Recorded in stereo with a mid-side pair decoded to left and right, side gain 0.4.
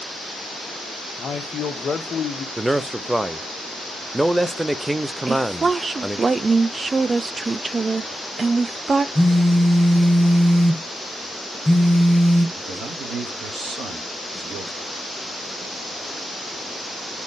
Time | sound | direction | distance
1.2 | a man speaking | 45° left | 1.4 m
2.6 | a man speaking | 15° right | 0.7 m
5.3 | a woman speaking | 35° right | 0.7 m
9.2 | a phone buzzing | 10° left | 1.5 m
12.6 | a man speaking | 70° right | 2.0 m